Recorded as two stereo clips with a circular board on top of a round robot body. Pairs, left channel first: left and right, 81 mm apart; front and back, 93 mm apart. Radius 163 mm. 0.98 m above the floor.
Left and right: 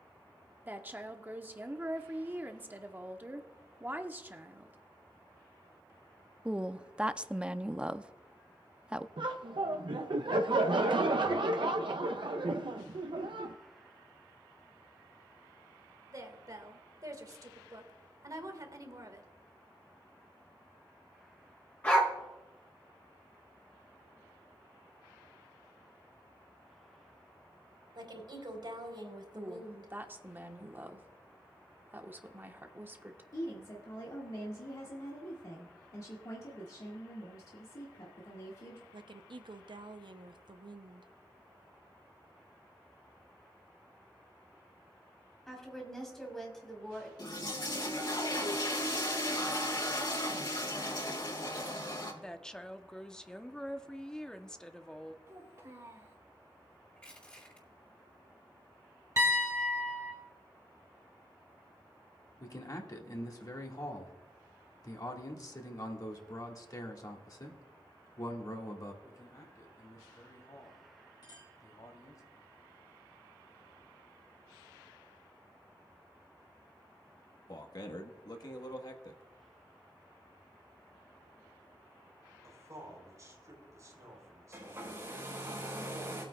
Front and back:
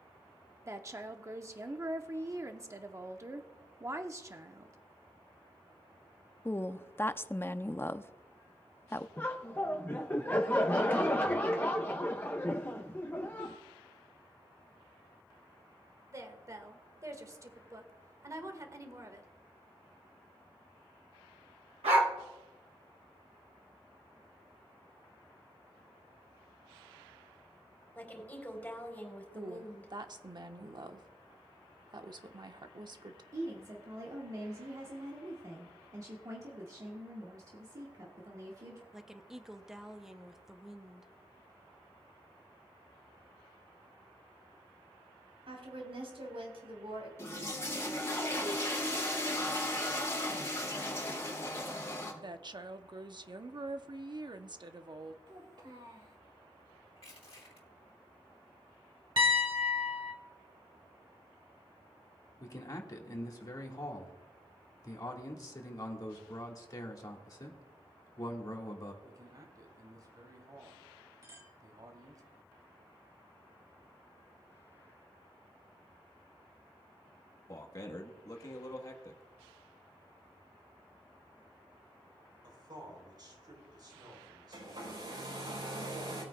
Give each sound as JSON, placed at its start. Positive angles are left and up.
{"t": 0.7, "sound": "a woman speaking", "azimuth_deg": -140, "distance_m": 0.9}
{"t": 6.5, "sound": "a woman speaking", "azimuth_deg": -30, "distance_m": 0.7}
{"t": 9.2, "sound": "laughter", "azimuth_deg": -70, "distance_m": 0.6}
{"t": 16.1, "sound": "a woman speaking", "azimuth_deg": -130, "distance_m": 1.7}
{"t": 21.8, "sound": "a dog barking", "azimuth_deg": 160, "distance_m": 1.6}
{"t": 27.9, "sound": "a woman speaking", "azimuth_deg": -70, "distance_m": 4.0}
{"t": 29.3, "sound": "a woman speaking", "azimuth_deg": -150, "distance_m": 1.1}
{"t": 33.3, "sound": "a woman speaking", "azimuth_deg": 130, "distance_m": 1.7}
{"t": 38.9, "sound": "a woman speaking", "azimuth_deg": -95, "distance_m": 0.8}
{"t": 45.5, "sound": "a woman speaking", "azimuth_deg": 175, "distance_m": 3.0}
{"t": 47.2, "sound": "a toilet flushing", "azimuth_deg": 60, "distance_m": 4.5}
{"t": 52.2, "sound": "a woman speaking", "azimuth_deg": 170, "distance_m": 0.8}
{"t": 55.3, "sound": "a child speaking", "azimuth_deg": -140, "distance_m": 3.0}
{"t": 57.0, "sound": "crushing", "azimuth_deg": 20, "distance_m": 2.5}
{"t": 59.2, "sound": "a piano", "azimuth_deg": -140, "distance_m": 1.7}
{"t": 62.4, "sound": "a man speaking", "azimuth_deg": 50, "distance_m": 1.8}
{"t": 69.0, "sound": "a man speaking", "azimuth_deg": 130, "distance_m": 2.5}
{"t": 71.2, "sound": "a clink", "azimuth_deg": 125, "distance_m": 5.5}
{"t": 77.5, "sound": "a man speaking", "azimuth_deg": 55, "distance_m": 1.2}
{"t": 82.4, "sound": "a man speaking", "azimuth_deg": -140, "distance_m": 4.5}
{"t": 84.5, "sound": "a hair dryer", "azimuth_deg": -150, "distance_m": 4.0}